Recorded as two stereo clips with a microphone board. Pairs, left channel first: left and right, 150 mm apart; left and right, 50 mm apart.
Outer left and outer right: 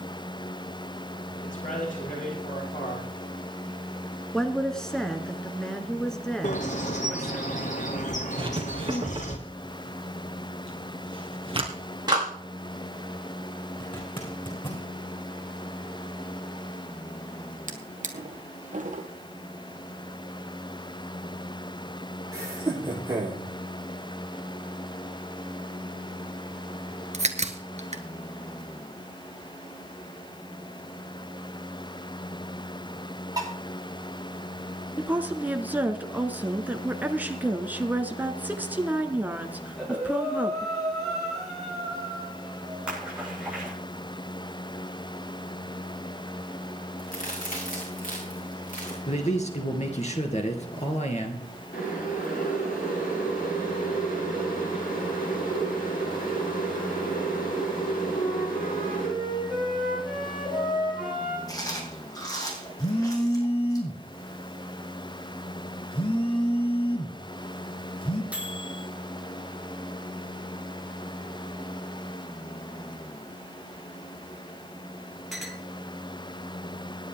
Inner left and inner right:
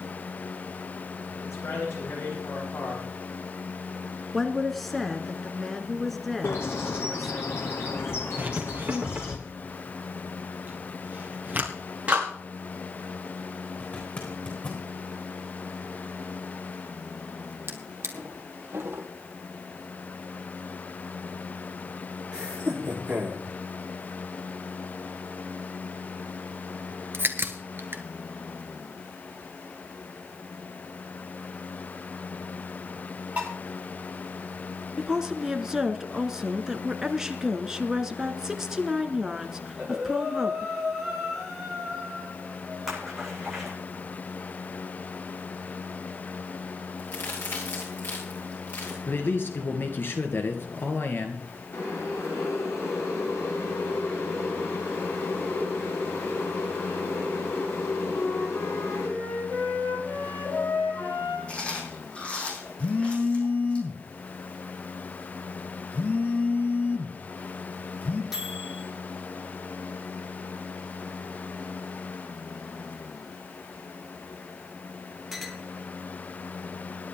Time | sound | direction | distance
1.4 | a man speaking | 70° left (ahead or behind) | 7.5 m
4.3 | a woman speaking | 5° left (ahead or behind) | 1.2 m
6.4 | a bird | 55° left (ahead or behind) | 1.7 m
8.4 | writing | 35° right (ahead or behind) | 2.5 m
12.1 | a clap | 30° right (ahead or behind) | 6.5 m
13.8 | a zipper | 35° left (ahead or behind) | 4 m
17.7 | a drawer | 60° right (ahead or behind) | 1.7 m
22.3 | laughter | 20° right (ahead or behind) | 9 m
27.1 | a crack | 50° right (ahead or behind) | 1.2 m
33.4 | dishes clattering | 25° right (ahead or behind) | 9.5 m
35.0 | a woman speaking | 10° right (ahead or behind) | 1.2 m
39.6 | breathing | 5° left (ahead or behind) | 6 m
42.9 | a splash | 5° right (ahead or behind) | 8.5 m
47.0 | a crack | 65° left (ahead or behind) | 6 m
49.1 | a man speaking | 50° left (ahead or behind) | 2.5 m
51.7 | boiling | 80° left | 9.5 m
58.1 | a flute | 80° left | 9.5 m
61.5 | chewing | 25° left (ahead or behind) | 4 m
62.8 | a phone buzzing | 35° left (ahead or behind) | 1.7 m
68.3 | a microwave | 10° right (ahead or behind) | 4.5 m
75.3 | a clink | centre (ahead or behind) | 1.8 m